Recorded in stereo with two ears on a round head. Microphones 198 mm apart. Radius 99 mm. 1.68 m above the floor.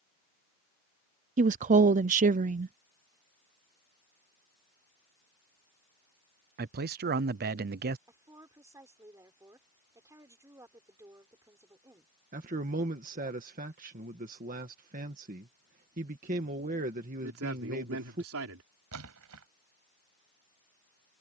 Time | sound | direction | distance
1.4 | a woman speaking | 35° right (ahead or behind) | ?
6.6 | a man speaking | 45° right (ahead or behind) | ?
8.1 | a woman speaking | 15° right (ahead or behind) | ?
12.3 | a man speaking | 35° right (ahead or behind) | ?
17.2 | a man speaking | 75° right (ahead or behind) | ?
18.9 | a splash | 80° right | ?